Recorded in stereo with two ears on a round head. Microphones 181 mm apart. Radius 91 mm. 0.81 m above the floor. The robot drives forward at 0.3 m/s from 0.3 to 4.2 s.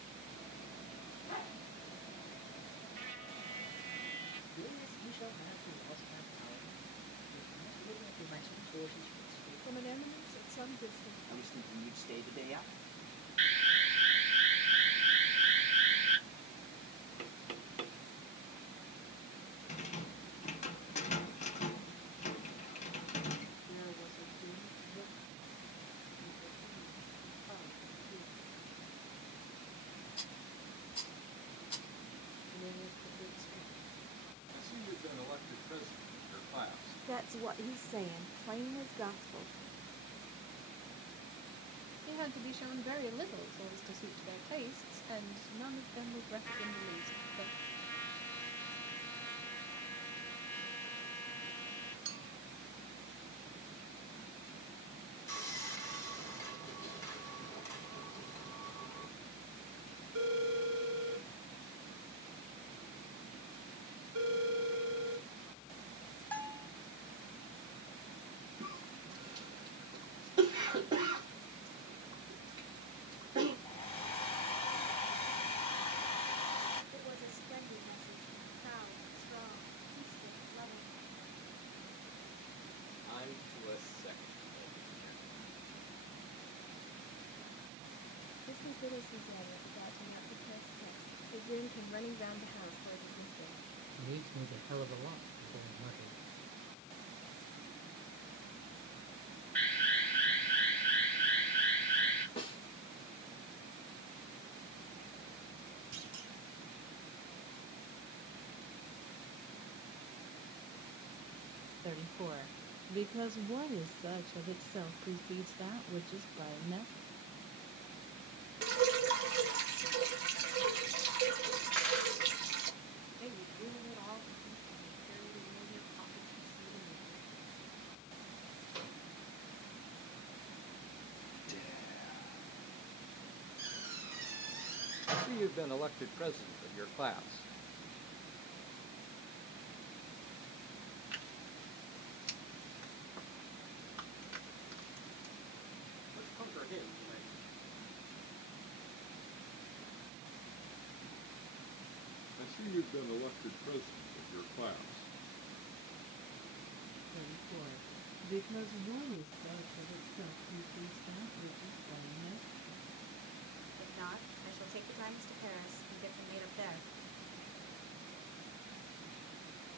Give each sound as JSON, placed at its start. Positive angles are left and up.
{"t": 1.3, "sound": "a dog barking", "side_deg": 35, "distance_m": 2.5}
{"t": 3.0, "sound": "a trumpet", "side_deg": -35, "distance_m": 1.7}
{"t": 4.5, "sound": "a man speaking", "side_deg": 50, "distance_m": 1.5}
{"t": 9.7, "sound": "a woman speaking", "side_deg": 35, "distance_m": 0.6}
{"t": 11.3, "sound": "a man speaking", "side_deg": -25, "distance_m": 2.0}
{"t": 13.4, "sound": "an alarm", "side_deg": -35, "distance_m": 1.1}
{"t": 17.2, "sound": "knocking", "side_deg": -30, "distance_m": 2.5}
{"t": 19.7, "sound": "a rattle", "side_deg": 35, "distance_m": 0.6}
{"t": 23.7, "sound": "a woman speaking", "side_deg": 20, "distance_m": 1.5}
{"t": 30.2, "sound": "a rattle", "side_deg": 25, "distance_m": 1.7}
{"t": 32.5, "sound": "a woman speaking", "side_deg": 35, "distance_m": 2.5}
{"t": 34.5, "sound": "a man speaking", "side_deg": -20, "distance_m": 2.5}
{"t": 37.0, "sound": "a woman speaking", "side_deg": -10, "distance_m": 0.6}
{"t": 42.1, "sound": "a woman speaking", "side_deg": -20, "distance_m": 0.9}
{"t": 46.5, "sound": "a trumpet", "side_deg": 10, "distance_m": 1.1}
{"t": 52.0, "sound": "a clink", "side_deg": -65, "distance_m": 1.5}
{"t": 55.3, "sound": "sawing", "side_deg": 15, "distance_m": 2.0}
{"t": 60.1, "sound": "a phone ringing", "side_deg": -80, "distance_m": 1.3}
{"t": 66.3, "sound": "a bell", "side_deg": 5, "distance_m": 0.7}
{"t": 68.6, "sound": "a cough", "side_deg": -20, "distance_m": 2.0}
{"t": 73.7, "sound": "a hair dryer", "side_deg": 30, "distance_m": 1.0}
{"t": 76.9, "sound": "a woman speaking", "side_deg": -50, "distance_m": 1.3}
{"t": 83.0, "sound": "a man speaking", "side_deg": 20, "distance_m": 2.0}
{"t": 88.5, "sound": "a woman speaking", "side_deg": 45, "distance_m": 0.6}
{"t": 94.0, "sound": "a man speaking", "side_deg": -55, "distance_m": 1.0}
{"t": 99.5, "sound": "an alarm", "side_deg": 10, "distance_m": 3.0}
{"t": 102.4, "sound": "a snare drum", "side_deg": 25, "distance_m": 1.6}
{"t": 105.9, "sound": "a clunk", "side_deg": -80, "distance_m": 1.6}
{"t": 111.8, "sound": "a woman speaking", "side_deg": -25, "distance_m": 0.5}
{"t": 118.6, "sound": "dripping", "side_deg": -55, "distance_m": 0.9}
{"t": 121.7, "sound": "cutlery clinking", "side_deg": 5, "distance_m": 2.0}
{"t": 123.2, "sound": "a woman speaking", "side_deg": -5, "distance_m": 1.7}
{"t": 128.7, "sound": "a microwave", "side_deg": -20, "distance_m": 2.5}
{"t": 131.5, "sound": "whispering", "side_deg": 45, "distance_m": 0.7}
{"t": 133.6, "sound": "a door slam", "side_deg": -15, "distance_m": 1.8}
{"t": 135.1, "sound": "a man speaking", "side_deg": 5, "distance_m": 0.6}
{"t": 141.1, "sound": "tearing paper", "side_deg": -10, "distance_m": 2.5}
{"t": 146.2, "sound": "a man speaking", "side_deg": -5, "distance_m": 3.0}
{"t": 152.4, "sound": "a man speaking", "side_deg": 50, "distance_m": 0.6}
{"t": 157.1, "sound": "a woman speaking", "side_deg": -35, "distance_m": 1.2}
{"t": 163.8, "sound": "a woman speaking", "side_deg": -65, "distance_m": 1.3}